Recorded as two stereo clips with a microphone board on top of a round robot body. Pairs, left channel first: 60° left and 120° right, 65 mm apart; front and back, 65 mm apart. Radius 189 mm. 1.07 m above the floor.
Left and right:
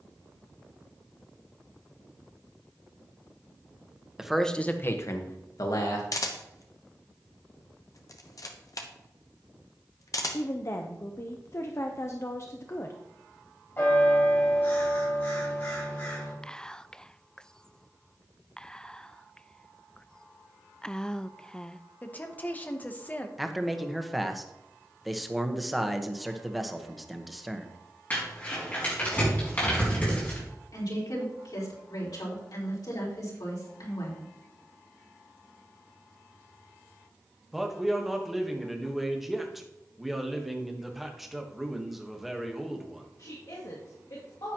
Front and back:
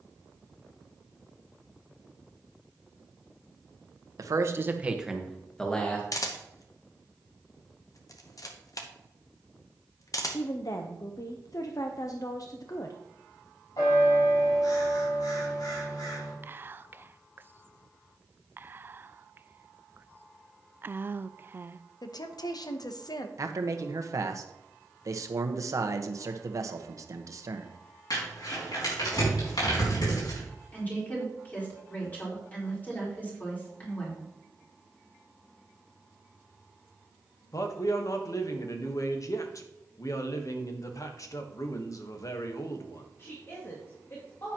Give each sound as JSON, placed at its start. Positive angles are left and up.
{"t": 4.2, "sound": "a man speaking", "azimuth_deg": 160, "distance_m": 1.3}
{"t": 6.1, "sound": "a camera shutter", "azimuth_deg": 30, "distance_m": 1.1}
{"t": 10.3, "sound": "a woman speaking", "azimuth_deg": 20, "distance_m": 0.8}
{"t": 13.8, "sound": "a bell", "azimuth_deg": 5, "distance_m": 5.0}
{"t": 16.4, "sound": "whispering", "azimuth_deg": 135, "distance_m": 0.5}
{"t": 22.0, "sound": "a woman speaking", "azimuth_deg": -5, "distance_m": 0.9}
{"t": 23.4, "sound": "a man speaking", "azimuth_deg": 150, "distance_m": 1.2}
{"t": 28.1, "sound": "crumpling", "azimuth_deg": -5, "distance_m": 4.5}
{"t": 30.7, "sound": "a woman speaking", "azimuth_deg": 65, "distance_m": 5.0}
{"t": 37.5, "sound": "a man speaking", "azimuth_deg": -35, "distance_m": 1.3}
{"t": 43.2, "sound": "a woman speaking", "azimuth_deg": 40, "distance_m": 2.5}